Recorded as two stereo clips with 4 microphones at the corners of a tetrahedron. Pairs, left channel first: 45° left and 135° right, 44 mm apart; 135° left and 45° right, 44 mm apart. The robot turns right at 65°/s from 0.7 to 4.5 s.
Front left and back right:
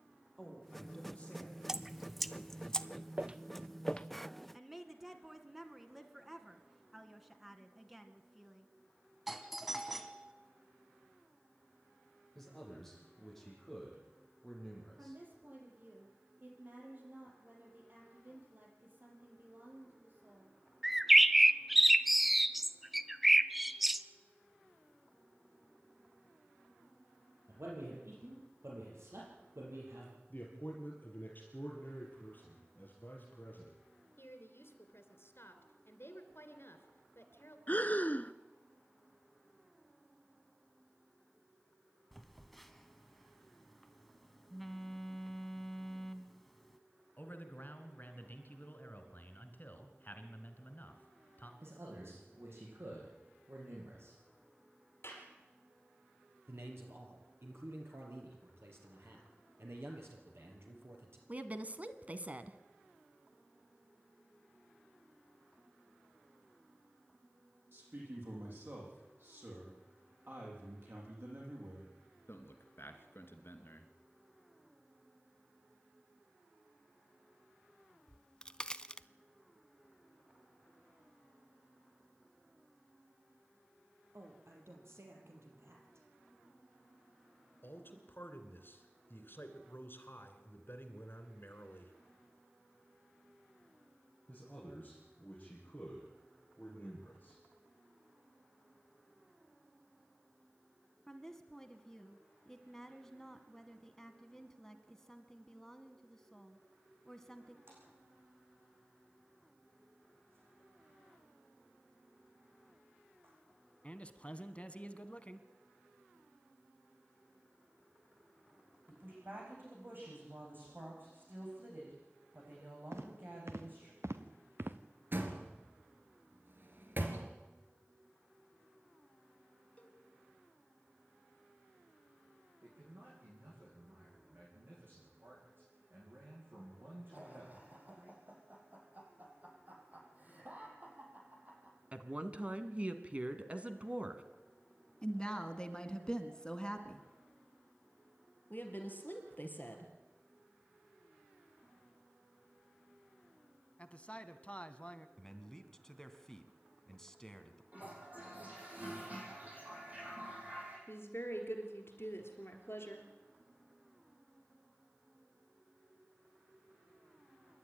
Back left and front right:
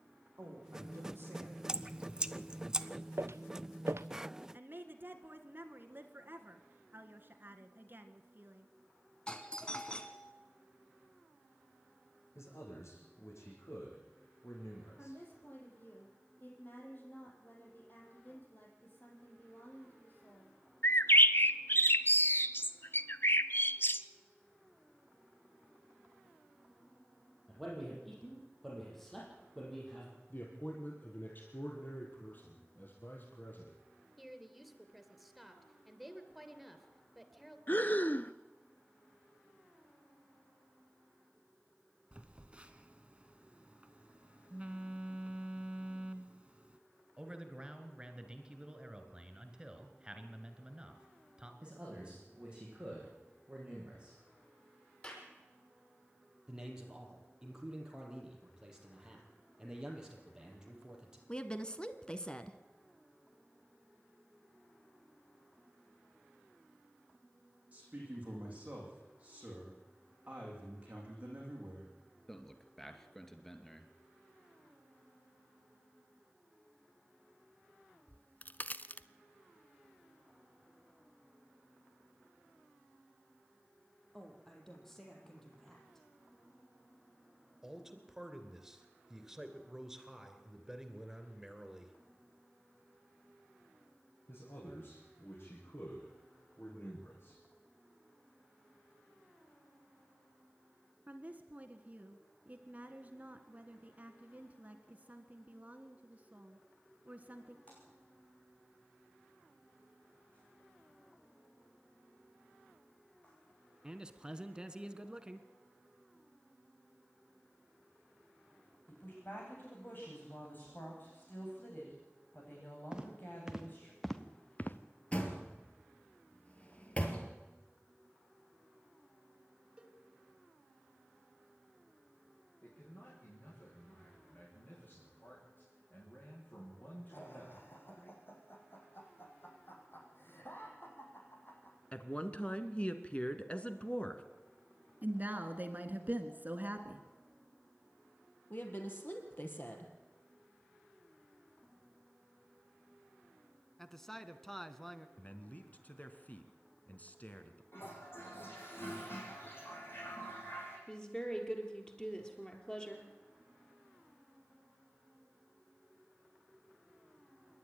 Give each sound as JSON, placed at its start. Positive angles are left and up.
{"t": 0.4, "sound": "a woman speaking", "azimuth_deg": -45, "distance_m": 6.5}
{"t": 1.7, "sound": "dripping", "azimuth_deg": -75, "distance_m": 0.7}
{"t": 3.2, "sound": "footsteps", "azimuth_deg": -75, "distance_m": 0.9}
{"t": 4.5, "sound": "a woman speaking", "azimuth_deg": -55, "distance_m": 1.5}
{"t": 9.3, "sound": "a doorbell", "azimuth_deg": 150, "distance_m": 1.5}
{"t": 12.3, "sound": "a man speaking", "azimuth_deg": 125, "distance_m": 8.0}
{"t": 15.0, "sound": "a woman speaking", "azimuth_deg": 180, "distance_m": 6.5}
{"t": 20.8, "sound": "a bird", "azimuth_deg": 140, "distance_m": 0.6}
{"t": 27.5, "sound": "a man speaking", "azimuth_deg": -140, "distance_m": 6.5}
{"t": 30.3, "sound": "a man speaking", "azimuth_deg": 90, "distance_m": 3.5}
{"t": 34.2, "sound": "a woman speaking", "azimuth_deg": 45, "distance_m": 3.0}
{"t": 37.7, "sound": "breathing", "azimuth_deg": 90, "distance_m": 0.7}
{"t": 42.1, "sound": "a phone buzzing", "azimuth_deg": -45, "distance_m": 1.2}
{"t": 47.2, "sound": "a man speaking", "azimuth_deg": 20, "distance_m": 2.5}
{"t": 51.6, "sound": "a man speaking", "azimuth_deg": -115, "distance_m": 7.5}
{"t": 55.0, "sound": "a clap", "azimuth_deg": 70, "distance_m": 4.5}
{"t": 56.5, "sound": "a man speaking", "azimuth_deg": -120, "distance_m": 5.5}
{"t": 61.3, "sound": "a woman speaking", "azimuth_deg": -165, "distance_m": 1.3}
{"t": 67.7, "sound": "a man speaking", "azimuth_deg": -105, "distance_m": 8.0}
{"t": 72.3, "sound": "a man speaking", "azimuth_deg": 55, "distance_m": 2.0}
{"t": 78.1, "sound": "a crack", "azimuth_deg": 110, "distance_m": 0.5}
{"t": 84.1, "sound": "a woman speaking", "azimuth_deg": -140, "distance_m": 5.0}
{"t": 87.6, "sound": "a man speaking", "azimuth_deg": 35, "distance_m": 2.5}
{"t": 94.3, "sound": "a man speaking", "azimuth_deg": 100, "distance_m": 6.0}
{"t": 101.1, "sound": "a woman speaking", "azimuth_deg": -30, "distance_m": 1.4}
{"t": 107.7, "sound": "a splash", "azimuth_deg": -165, "distance_m": 7.0}
{"t": 113.8, "sound": "a man speaking", "azimuth_deg": 10, "distance_m": 1.3}
{"t": 118.9, "sound": "a woman speaking", "azimuth_deg": 180, "distance_m": 9.5}
{"t": 122.9, "sound": "footsteps", "azimuth_deg": -115, "distance_m": 3.0}
{"t": 125.1, "sound": "a door slam", "azimuth_deg": -165, "distance_m": 2.5}
{"t": 129.8, "sound": "a cowbell", "azimuth_deg": 5, "distance_m": 1.4}
{"t": 132.6, "sound": "a man speaking", "azimuth_deg": -175, "distance_m": 9.0}
{"t": 137.1, "sound": "laughter", "azimuth_deg": 175, "distance_m": 6.5}
{"t": 141.9, "sound": "a woman speaking", "azimuth_deg": -175, "distance_m": 1.6}
{"t": 145.0, "sound": "a woman speaking", "azimuth_deg": -20, "distance_m": 1.7}
{"t": 148.5, "sound": "a woman speaking", "azimuth_deg": 90, "distance_m": 3.5}
{"t": 153.8, "sound": "a man speaking", "azimuth_deg": 60, "distance_m": 1.1}
{"t": 155.2, "sound": "a man speaking", "azimuth_deg": 115, "distance_m": 1.9}
{"t": 157.7, "sound": "a toilet flushing", "azimuth_deg": 170, "distance_m": 8.5}
{"t": 160.9, "sound": "a woman speaking", "azimuth_deg": 65, "distance_m": 3.5}